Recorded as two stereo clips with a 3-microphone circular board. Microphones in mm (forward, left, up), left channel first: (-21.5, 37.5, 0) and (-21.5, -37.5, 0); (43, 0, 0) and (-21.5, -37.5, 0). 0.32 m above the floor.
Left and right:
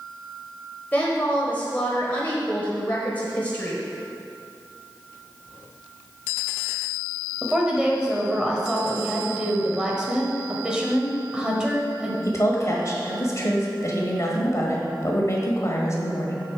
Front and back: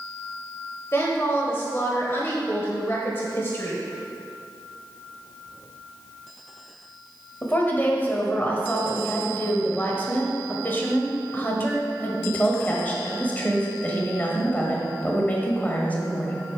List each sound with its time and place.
0.9 s a woman speaking: 40° left, 1.2 m
7.4 s a woman speaking: 20° right, 1.5 m
12.2 s a woman speaking: 85° left, 1.3 m